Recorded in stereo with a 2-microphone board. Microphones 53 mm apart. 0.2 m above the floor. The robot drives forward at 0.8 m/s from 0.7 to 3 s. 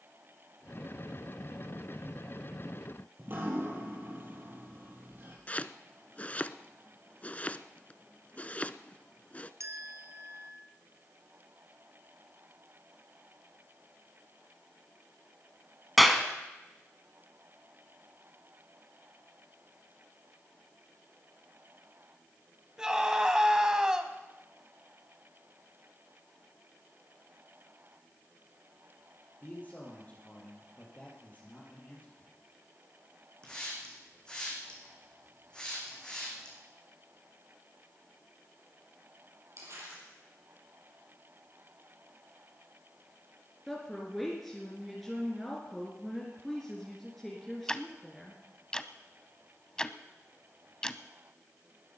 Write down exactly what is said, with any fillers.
Be it so, Mister Harding, but that is not an answer. Supper waits you in the adjoining alcove when it pleases you to take your seat there.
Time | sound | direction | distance
3.2 | dripping | 40° right (ahead or behind) | 3 m
5.5 | chopping | 30° left (ahead or behind) | 0.5 m
9.6 | a bell | 75° right (ahead or behind) | 1.1 m
16.0 | a clap | centre (ahead or behind) | 1.5 m
22.8 | a scream | 15° right (ahead or behind) | 1.0 m
29.4 | a man speaking | 30° left (ahead or behind) | 5 m
33.4 | a hiss | 15° left (ahead or behind) | 5 m
39.6 | crumpling | 70° right (ahead or behind) | 6 m
43.7 | a woman speaking | 5° left (ahead or behind) | 3 m
47.7 | ticking | 15° left (ahead or behind) | 0.6 m